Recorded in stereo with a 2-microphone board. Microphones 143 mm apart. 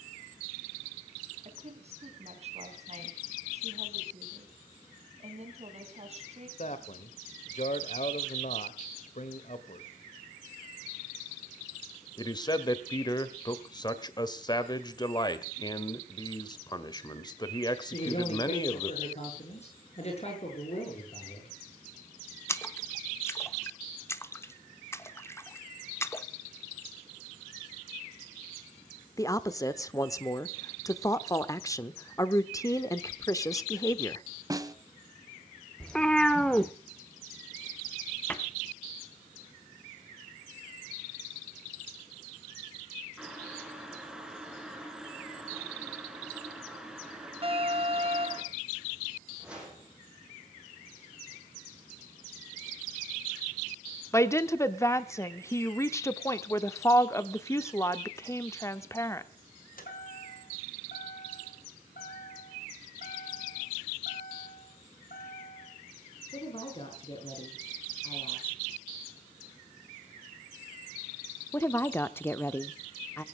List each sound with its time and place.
1.4 s a woman speaking: 50° right (ahead or behind), 4 m
6.6 s a man speaking: 55° left (ahead or behind), 2.0 m
12.2 s a man speaking: 30° left (ahead or behind), 1.7 m
17.9 s a man speaking: 45° left (ahead or behind), 8 m
22.5 s a splash: 15° left (ahead or behind), 0.9 m
29.2 s a man speaking: 20° left (ahead or behind), 1.0 m
34.5 s a snare drum: 25° right (ahead or behind), 1.2 m
35.8 s a cat meowing: 5° left (ahead or behind), 0.6 m
38.3 s a cupboard door: 10° left (ahead or behind), 1.3 m
43.2 s boiling: 5° right (ahead or behind), 3.5 m
47.4 s an alarm: 40° right (ahead or behind), 3 m
49.4 s a whoosh: 5° right (ahead or behind), 7.5 m
54.1 s a woman speaking: 20° left (ahead or behind), 0.9 m
59.8 s a chime: 75° left (ahead or behind), 3.5 m
66.3 s a woman speaking: 35° left (ahead or behind), 6 m
71.5 s a woman speaking: 15° left (ahead or behind), 0.7 m